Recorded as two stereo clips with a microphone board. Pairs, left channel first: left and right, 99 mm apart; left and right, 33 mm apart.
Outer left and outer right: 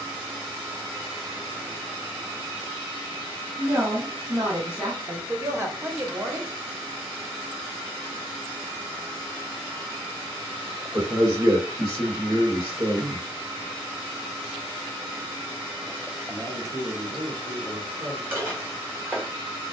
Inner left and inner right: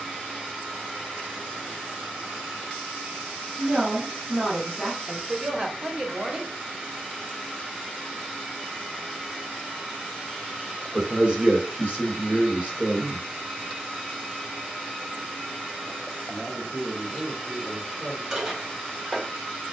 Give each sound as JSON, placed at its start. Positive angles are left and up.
{"t": 3.6, "sound": "a woman speaking", "side_deg": -20, "distance_m": 0.8}
{"t": 5.3, "sound": "a woman speaking", "side_deg": -30, "distance_m": 0.8}
{"t": 10.9, "sound": "a man speaking", "side_deg": -35, "distance_m": 2.0}
{"t": 16.3, "sound": "a man speaking", "side_deg": -40, "distance_m": 1.5}
{"t": 18.3, "sound": "dishes clattering", "side_deg": -20, "distance_m": 1.3}